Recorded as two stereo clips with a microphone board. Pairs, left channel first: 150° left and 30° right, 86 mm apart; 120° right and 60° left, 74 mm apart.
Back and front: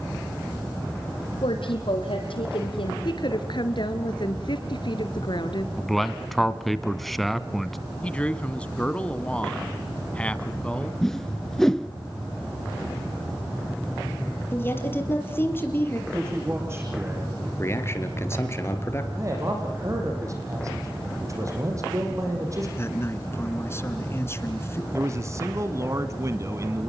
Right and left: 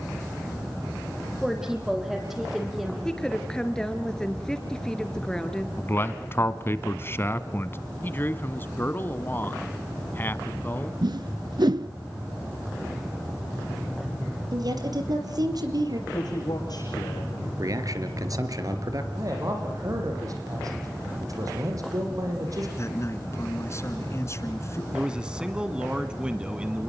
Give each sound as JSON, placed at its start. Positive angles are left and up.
{"t": 1.4, "sound": "a woman speaking", "azimuth_deg": 145, "distance_m": 6.0}
{"t": 3.0, "sound": "a woman speaking", "azimuth_deg": 160, "distance_m": 2.5}
{"t": 5.8, "sound": "a man speaking", "azimuth_deg": -125, "distance_m": 1.2}
{"t": 8.0, "sound": "a man speaking", "azimuth_deg": -145, "distance_m": 1.1}
{"t": 11.0, "sound": "a whoosh", "azimuth_deg": 65, "distance_m": 0.6}
{"t": 14.5, "sound": "a woman speaking", "azimuth_deg": 85, "distance_m": 5.0}
{"t": 16.1, "sound": "a man speaking", "azimuth_deg": -90, "distance_m": 9.0}
{"t": 17.6, "sound": "a man speaking", "azimuth_deg": 95, "distance_m": 3.5}
{"t": 19.1, "sound": "a man speaking", "azimuth_deg": 20, "distance_m": 6.0}
{"t": 22.8, "sound": "a man speaking", "azimuth_deg": -160, "distance_m": 2.5}
{"t": 24.9, "sound": "a man speaking", "azimuth_deg": -10, "distance_m": 1.3}